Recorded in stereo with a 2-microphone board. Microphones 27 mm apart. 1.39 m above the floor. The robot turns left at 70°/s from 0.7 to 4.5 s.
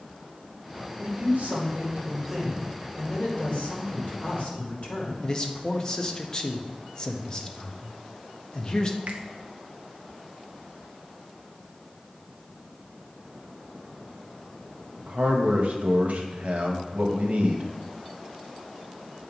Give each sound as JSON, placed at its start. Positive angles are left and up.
{"t": 1.0, "sound": "a man speaking", "azimuth_deg": -70, "distance_m": 1.8}
{"t": 5.2, "sound": "a man speaking", "side_deg": 20, "distance_m": 0.7}
{"t": 9.1, "sound": "a finger snap", "side_deg": -60, "distance_m": 0.7}
{"t": 15.1, "sound": "a man speaking", "side_deg": -60, "distance_m": 0.9}